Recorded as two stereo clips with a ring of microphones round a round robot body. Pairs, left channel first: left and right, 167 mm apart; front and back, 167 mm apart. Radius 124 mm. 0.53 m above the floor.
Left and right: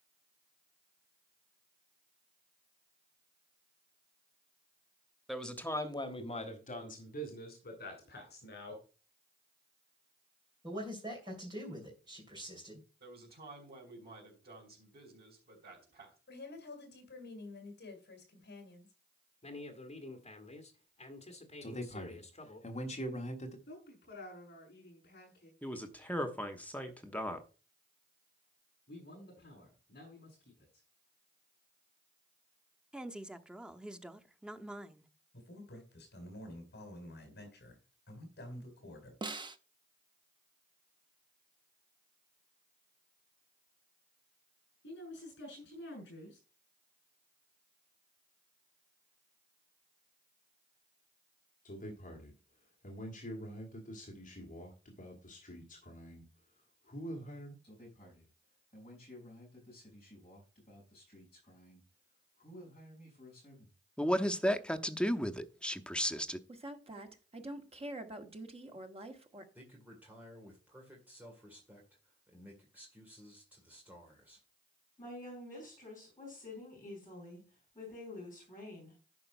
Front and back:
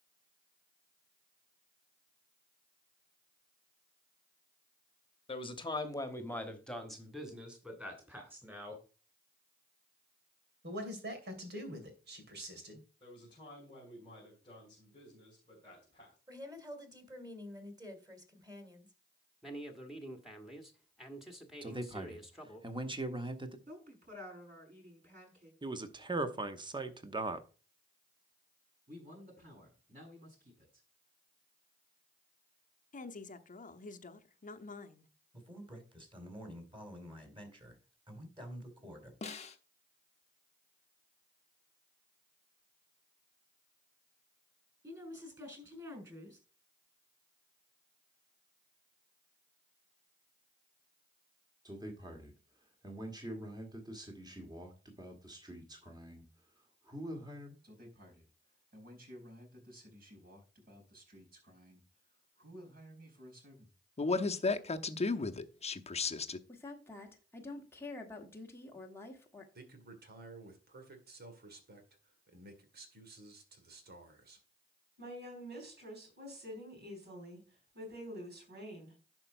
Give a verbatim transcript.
There was a time when we might have done some business, but that's past now. Well, what has that got to do with it? She persisted. There was a time when we might have done some business, but that's past. For him, it held a deeper meaning than it did for his companions. Many of the leading families, anticipating so serious trouble. And when she arrived at the... Don't be put out on our eating pancakes. It was a terrifying sight to Dot. We won the power. Now we must keep it. Pansy's, after all, his daughter, not mine. Before breakfast on the morning following my adventure, I went down the corridor. You know Missus Gushington Andrews? So they parted, and when she arrived at the city, she walked about the streets crying, "Who will hire?" So they parted, and when she arrived at the city, she walked about the streets crying, "Who will hire me for a servant?" But what has that got to do with it? She persisted. Without that, I don't care about duty or life or... They could retire with perfect self-respect and make excuses to the stars. My young mistress was sitting easily with a loose rein.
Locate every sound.
5.3 s a man speaking: 5° right, 1.5 m; by 8.8 s 105° left, 3.5 m
10.6 s a man speaking: 160° right, 2.5 m
13.0 s a man speaking: 70° right, 3.5 m
16.3 s a woman speaking: 110° left, 3 m
19.4 s a man speaking: 90° left, 1.5 m
21.6 s a man speaking: 130° left, 1.5 m
23.7 s a woman speaking: 140° left, 7 m
25.6 s a man speaking: 160° left, 0.9 m
28.9 s a man speaking: 140° left, 6 m
32.9 s a woman speaking: 5° right, 0.9 m
35.3 s a man speaking: 120° left, 3.5 m
39.2 s a snare drum: 35° right, 0.8 m
44.8 s a woman speaking: 110° left, 6 m
51.6 s a man speaking: 120° left, 1.9 m
57.6 s a man speaking: 150° left, 4.5 m
64.0 s a man speaking: 10° left, 0.8 m
66.5 s a woman speaking: 70° right, 1.5 m
69.5 s a man speaking: 170° right, 2 m
75.0 s a woman speaking: 165° left, 4 m